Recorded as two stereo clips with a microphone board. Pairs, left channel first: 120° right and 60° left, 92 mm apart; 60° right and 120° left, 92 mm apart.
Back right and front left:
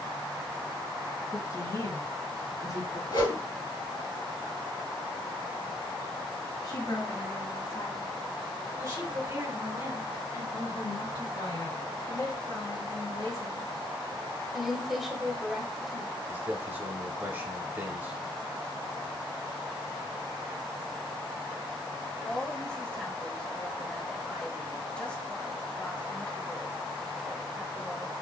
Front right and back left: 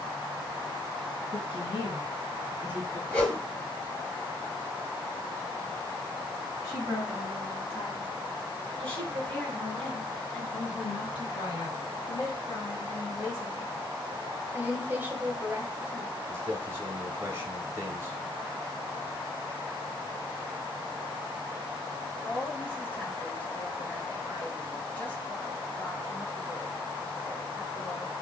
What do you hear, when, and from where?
1.3 s a woman speaking: 75° right, 2.5 m; by 3.0 s 95° right, 3 m
3.1 s a whoosh: 130° right, 3 m
6.6 s a woman speaking: 110° right, 3 m
8.8 s a woman speaking: 15° left, 2 m
10.5 s a woman speaking: 90° right, 3 m
12.0 s a woman speaking: 80° right, 2.5 m
14.5 s a woman speaking: 145° left, 1.0 m
16.3 s a man speaking: 95° left, 0.9 m
22.2 s a woman speaking: 70° right, 1.1 m